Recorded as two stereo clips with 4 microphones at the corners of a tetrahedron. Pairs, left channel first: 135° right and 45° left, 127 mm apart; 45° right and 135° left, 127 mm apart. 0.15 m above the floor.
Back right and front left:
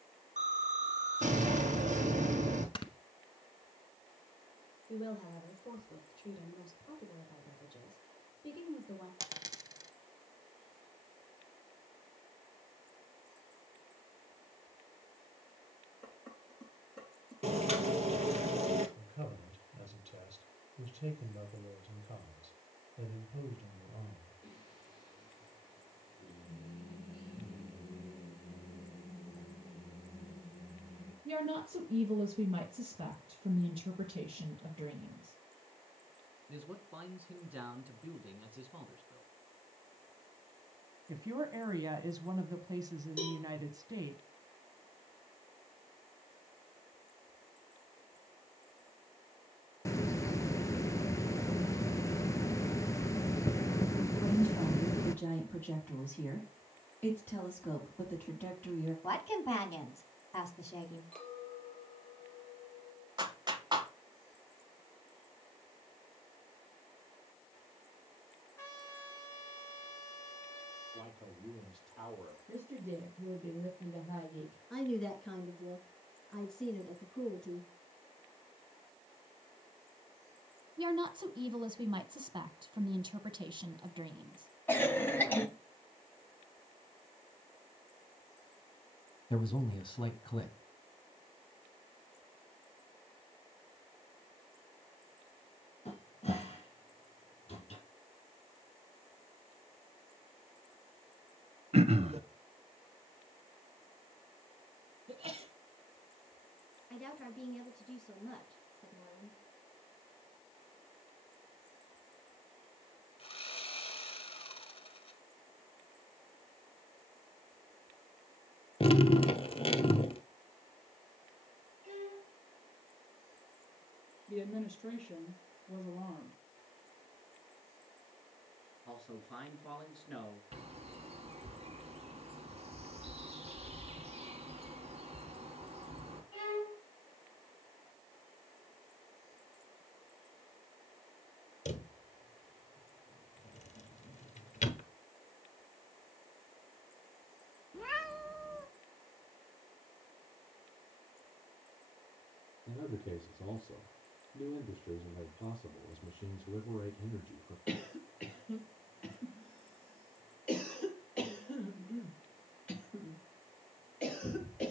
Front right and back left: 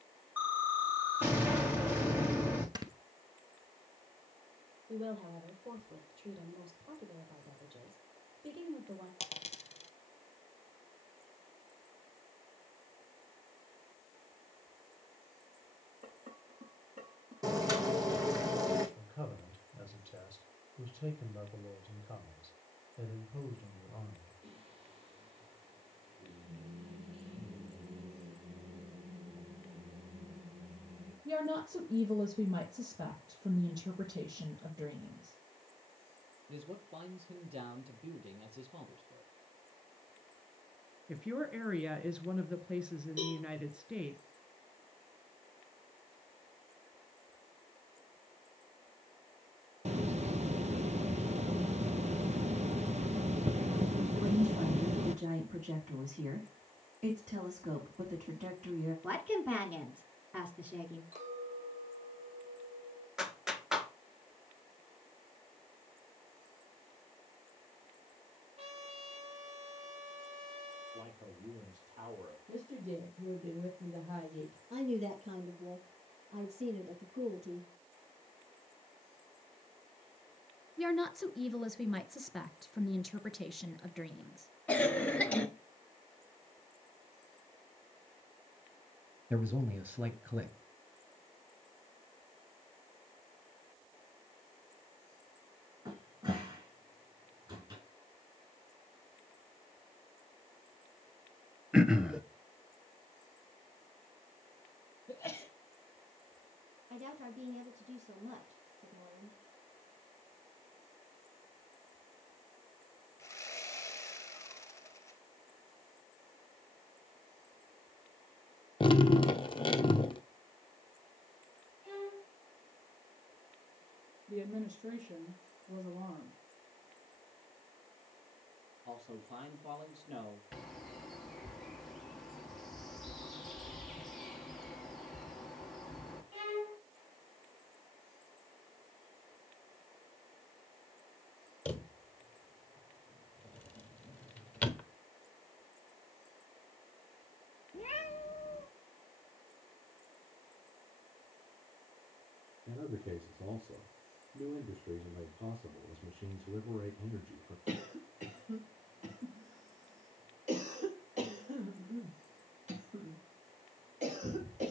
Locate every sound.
0.4 s an explosion: 60° left, 2 m
2.8 s snoring: 175° right, 0.8 m
4.9 s a woman speaking: 175° left, 3 m
9.2 s a dropped coin: 15° right, 0.6 m
16.0 s dishes clattering: 140° left, 6.5 m
17.4 s boiling: 75° left, 2.5 m
19.0 s a man speaking: 65° left, 3.5 m
24.4 s singing: 170° left, 3 m
31.2 s a woman speaking: 80° left, 3 m
36.5 s a man speaking: 120° left, 2.5 m
41.1 s a woman speaking: 60° left, 1.2 m
43.2 s a cowbell: 145° left, 4.5 m
49.9 s a hiss: 160° left, 0.8 m
54.1 s a woman speaking: 150° left, 6.5 m
59.0 s a woman speaking: 160° right, 1.6 m
61.1 s a clink: 145° left, 2.5 m
63.2 s a clap: 55° left, 1.5 m
68.6 s a trumpet: 160° left, 2.5 m
70.9 s a man speaking: 140° left, 5 m
72.5 s a woman speaking: 115° left, 4.5 m
74.7 s a woman speaking: 140° left, 3 m
80.8 s a woman speaking: 45° left, 1.2 m
84.7 s a cough: 100° right, 1.1 m
89.3 s a man speaking: 155° right, 2.0 m
95.8 s a cupboard door: 170° right, 2.5 m
101.7 s throat clearing: 55° left, 0.9 m
105.1 s a sneeze: 25° left, 2 m
106.9 s a woman speaking: 140° left, 3.5 m
113.2 s sawing: 105° right, 1.1 m
118.8 s dripping: 90° right, 0.7 m
121.8 s a violin: 50° left, 2.5 m
124.3 s a woman speaking: 140° left, 5 m
128.8 s a man speaking: 140° left, 3.5 m
130.5 s a bird: 40° left, 1.8 m
136.3 s a violin: 175° left, 3.5 m
141.7 s a drawer: 125° right, 0.9 m
147.7 s a cat meowing: 45° right, 1.1 m
152.7 s a man speaking: 175° left, 6 m
157.7 s a cough: 145° left, 5 m